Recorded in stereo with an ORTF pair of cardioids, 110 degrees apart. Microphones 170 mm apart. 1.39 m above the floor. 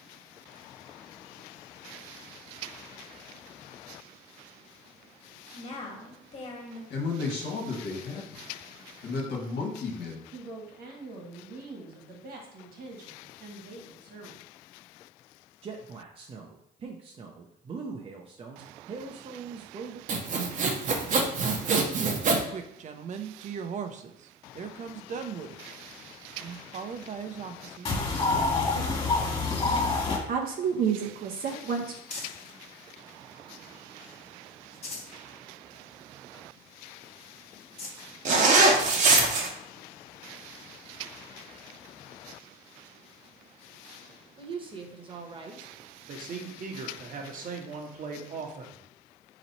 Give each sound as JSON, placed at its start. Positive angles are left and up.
{"t": 5.5, "sound": "a woman speaking", "azimuth_deg": 40, "distance_m": 1.6}
{"t": 6.9, "sound": "a man speaking", "azimuth_deg": 70, "distance_m": 1.4}
{"t": 10.3, "sound": "a woman speaking", "azimuth_deg": -65, "distance_m": 1.6}
{"t": 15.6, "sound": "a man speaking", "azimuth_deg": -35, "distance_m": 0.6}
{"t": 20.1, "sound": "sawing", "azimuth_deg": -50, "distance_m": 0.8}
{"t": 22.5, "sound": "a woman speaking", "azimuth_deg": -45, "distance_m": 0.6}
{"t": 27.9, "sound": "a bird", "azimuth_deg": 30, "distance_m": 1.8}
{"t": 30.3, "sound": "a woman speaking", "azimuth_deg": -60, "distance_m": 0.7}
{"t": 32.1, "sound": "crumpling", "azimuth_deg": 40, "distance_m": 1.1}
{"t": 38.2, "sound": "a zipper", "azimuth_deg": -45, "distance_m": 0.9}
{"t": 44.4, "sound": "a woman speaking", "azimuth_deg": -30, "distance_m": 1.1}
{"t": 46.1, "sound": "a man speaking", "azimuth_deg": -55, "distance_m": 1.0}